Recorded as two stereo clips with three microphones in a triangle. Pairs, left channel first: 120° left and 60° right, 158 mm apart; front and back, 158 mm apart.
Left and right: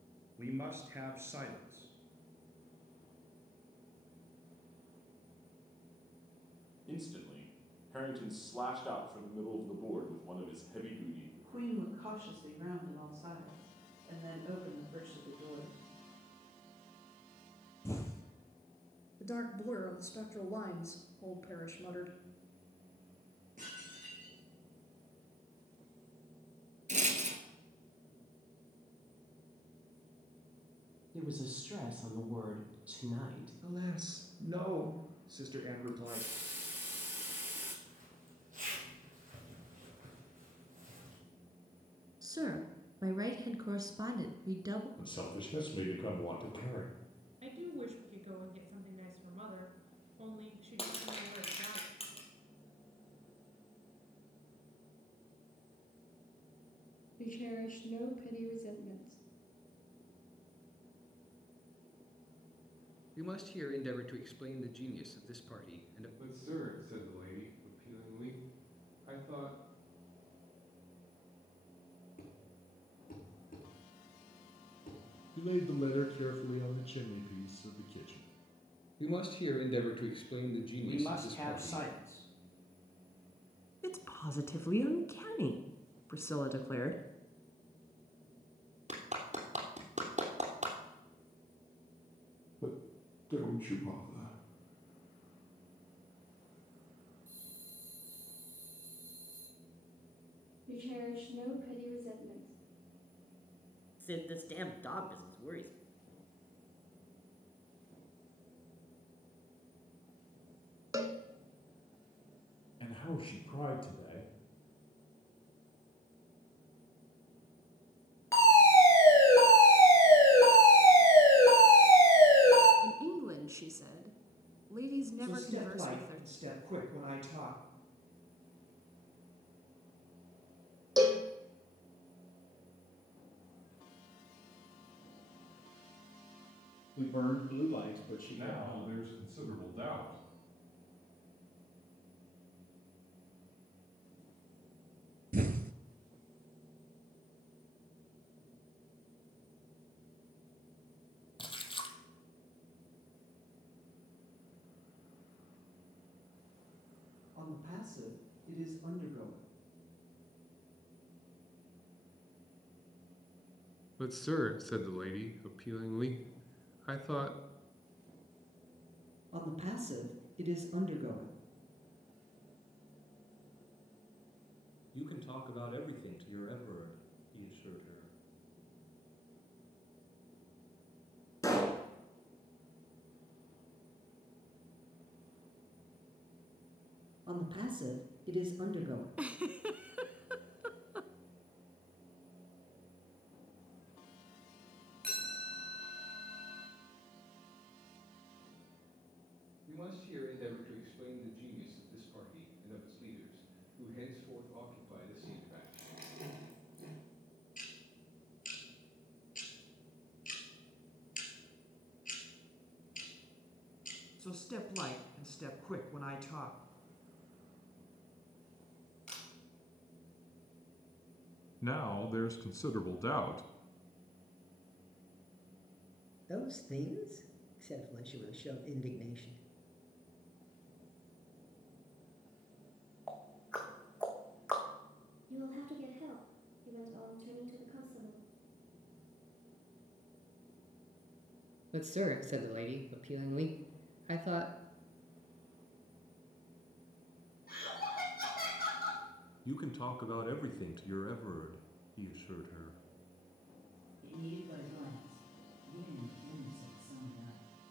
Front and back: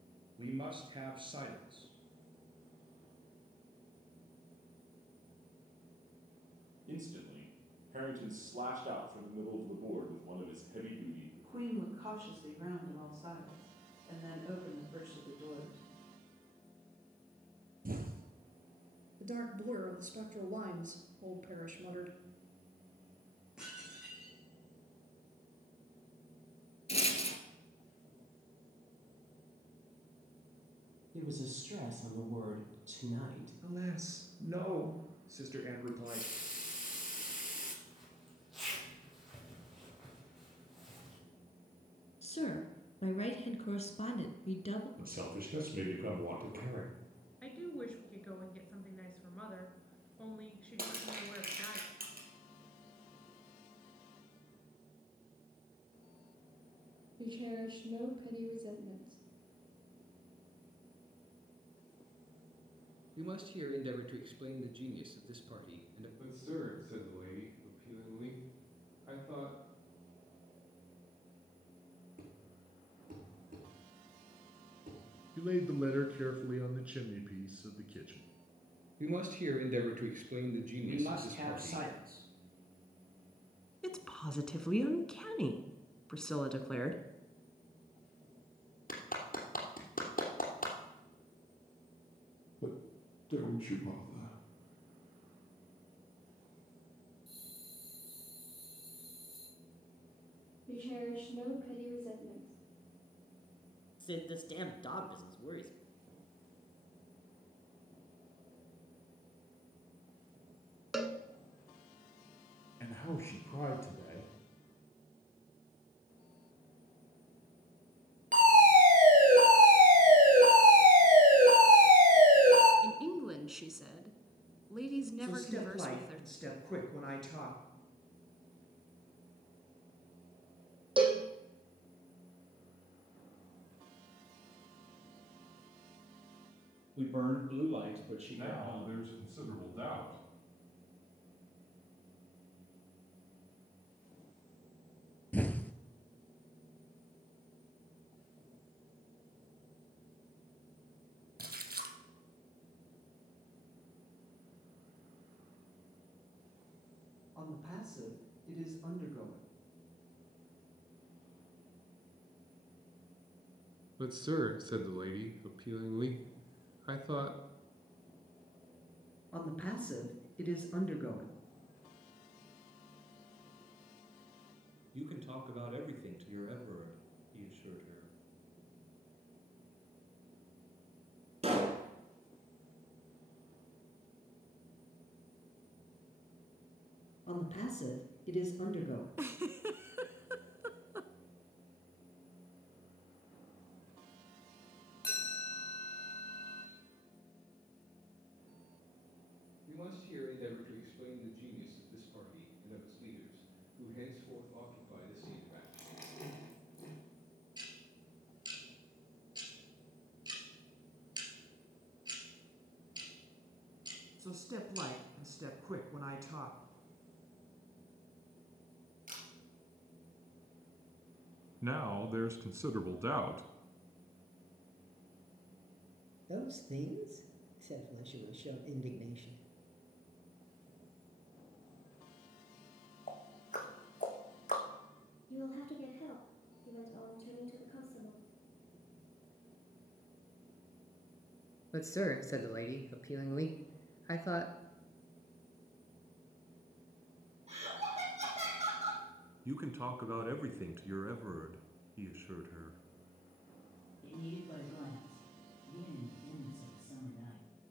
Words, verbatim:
We must have silence. Instantly, Harrington slashed out from the middle of the board with one of his heavy-duty... The Queen looked cautiously round on all sides, and then opened the first of the doors. The dark blur of the spectral lines, old Parrish muttered. There was a stress on the word tonight. Alas, no, Sister Anne replied. Sir, my right-hand correspondent redoubled... Selfishness may become want of caring. I do wish we could go and get something nice for Mother, only she doesn't know where to got it. We cherish no petty resentments. We must here endeavor to explain the genius of this party and... Of but sir, said the lady, appealingly, I thought... He laid the letter carefully on the chimney-piece of the kitchen. We must here endeavor to explain the genius of this party. We must have silence. It's positively uncanny, Priscilla declared. Don't you bother. We cherish no petty resentments. Sid, this damn dog business worries me. And how she cried today. She said, ladies never so converse with their... Step quick when I talk. We burned blue lights, but she... Now there's considerable doubt. On the passive, it is undergoing. But sir, said the lady, appealingly, I thought... On the passive, it is undergoing. You can talk about everything to your emperor, he assured her. On the passive, it is undergoing. We must here endeavor to explain the genius of this party and of its leaders, who henceforth occupy the seat of action. So step light and step quick when I talk. Now there's considerable doubt. Those things? said Felicia with a show of indignation. You will have to get help, he went on, turning to the constable. But sir, said the lady, appealingly, I thought... You can talk about everything to your Everard, he assured her. It needed but a glance, even an innocent summed up.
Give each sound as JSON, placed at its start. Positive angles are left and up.
{"t": 0.4, "sound": "a man speaking", "azimuth_deg": -130, "distance_m": 2.5}
{"t": 6.9, "sound": "a man speaking", "azimuth_deg": -150, "distance_m": 4.0}
{"t": 11.4, "sound": "a woman speaking", "azimuth_deg": -115, "distance_m": 8.0}
{"t": 17.9, "sound": "an explosion", "azimuth_deg": -170, "distance_m": 1.4}
{"t": 19.2, "sound": "a woman speaking", "azimuth_deg": -170, "distance_m": 2.5}
{"t": 23.6, "sound": "dishes clattering", "azimuth_deg": -95, "distance_m": 5.5}
{"t": 26.9, "sound": "a rattle", "azimuth_deg": -40, "distance_m": 1.3}
{"t": 31.1, "sound": "a woman speaking", "azimuth_deg": -140, "distance_m": 4.0}
{"t": 33.6, "sound": "a man speaking", "azimuth_deg": -115, "distance_m": 2.0}
{"t": 35.9, "sound": "a running tap", "azimuth_deg": 15, "distance_m": 2.0}
{"t": 37.9, "sound": "a zipper", "azimuth_deg": -90, "distance_m": 5.0}
{"t": 42.2, "sound": "a woman speaking", "azimuth_deg": -5, "distance_m": 1.4}
{"t": 45.0, "sound": "a man speaking", "azimuth_deg": 175, "distance_m": 3.5}
{"t": 47.4, "sound": "a woman speaking", "azimuth_deg": -80, "distance_m": 2.5}
{"t": 50.8, "sound": "crushing", "azimuth_deg": 170, "distance_m": 3.0}
{"t": 57.2, "sound": "a woman speaking", "azimuth_deg": 125, "distance_m": 3.0}
{"t": 63.2, "sound": "a man speaking", "azimuth_deg": -155, "distance_m": 1.5}
{"t": 66.2, "sound": "a man speaking", "azimuth_deg": -105, "distance_m": 6.5}
{"t": 72.2, "sound": "a thud", "azimuth_deg": 150, "distance_m": 4.5}
{"t": 75.4, "sound": "a man speaking", "azimuth_deg": 100, "distance_m": 1.4}
{"t": 79.0, "sound": "a man speaking", "azimuth_deg": 170, "distance_m": 2.5}
{"t": 80.9, "sound": "a man speaking", "azimuth_deg": -165, "distance_m": 3.5}
{"t": 83.8, "sound": "a woman speaking", "azimuth_deg": 80, "distance_m": 1.2}
{"t": 88.9, "sound": "a clap", "azimuth_deg": -25, "distance_m": 3.0}
{"t": 92.6, "sound": "a man speaking", "azimuth_deg": 50, "distance_m": 2.5}
{"t": 97.3, "sound": "a bell", "azimuth_deg": -90, "distance_m": 2.5}
{"t": 100.7, "sound": "a woman speaking", "azimuth_deg": -80, "distance_m": 8.0}
{"t": 104.0, "sound": "a man speaking", "azimuth_deg": 45, "distance_m": 1.7}
{"t": 110.9, "sound": "a cowbell", "azimuth_deg": -95, "distance_m": 1.3}
{"t": 112.8, "sound": "a man speaking", "azimuth_deg": 70, "distance_m": 2.5}
{"t": 118.3, "sound": "a fire alarm", "azimuth_deg": -170, "distance_m": 3.5}
{"t": 122.8, "sound": "a woman speaking", "azimuth_deg": -95, "distance_m": 1.1}
{"t": 125.2, "sound": "a man speaking", "azimuth_deg": -85, "distance_m": 2.5}
{"t": 131.0, "sound": "a cowbell", "azimuth_deg": -125, "distance_m": 2.0}
{"t": 137.0, "sound": "a man speaking", "azimuth_deg": 140, "distance_m": 4.5}
{"t": 138.3, "sound": "a man speaking", "azimuth_deg": -110, "distance_m": 8.5}
{"t": 145.3, "sound": "an explosion", "azimuth_deg": -80, "distance_m": 0.5}
{"t": 151.4, "sound": "a splash", "azimuth_deg": 175, "distance_m": 1.2}
{"t": 157.3, "sound": "a man speaking", "azimuth_deg": -95, "distance_m": 6.0}
{"t": 164.0, "sound": "a man speaking", "azimuth_deg": -150, "distance_m": 1.2}
{"t": 169.3, "sound": "a man speaking", "azimuth_deg": -80, "distance_m": 2.5}
{"t": 174.9, "sound": "a man speaking", "azimuth_deg": 160, "distance_m": 2.0}
{"t": 181.4, "sound": "a pop", "azimuth_deg": 180, "distance_m": 2.0}
{"t": 187.3, "sound": "a man speaking", "azimuth_deg": -15, "distance_m": 2.0}
{"t": 189.2, "sound": "a giggle", "azimuth_deg": -130, "distance_m": 0.5}
{"t": 195.0, "sound": "a chime", "azimuth_deg": -70, "distance_m": 6.0}
{"t": 199.7, "sound": "a man speaking", "azimuth_deg": -130, "distance_m": 6.0}
{"t": 205.2, "sound": "dripping", "azimuth_deg": -65, "distance_m": 5.5}
{"t": 207.6, "sound": "ticking", "azimuth_deg": 120, "distance_m": 2.5}
{"t": 214.2, "sound": "a man speaking", "azimuth_deg": -165, "distance_m": 1.3}
{"t": 219.1, "sound": "a camera shutter", "azimuth_deg": -155, "distance_m": 4.0}
{"t": 221.6, "sound": "a man speaking", "azimuth_deg": 140, "distance_m": 1.1}
{"t": 226.3, "sound": "a man speaking", "azimuth_deg": -155, "distance_m": 2.0}
{"t": 233.1, "sound": "ticking", "azimuth_deg": 35, "distance_m": 2.5}
{"t": 235.3, "sound": "a woman speaking", "azimuth_deg": -35, "distance_m": 2.5}
{"t": 241.7, "sound": "a man speaking", "azimuth_deg": -65, "distance_m": 1.5}
{"t": 247.5, "sound": "laughter", "azimuth_deg": 135, "distance_m": 5.5}
{"t": 249.4, "sound": "a man speaking", "azimuth_deg": 125, "distance_m": 1.3}
{"t": 254.0, "sound": "a man speaking", "azimuth_deg": -65, "distance_m": 4.5}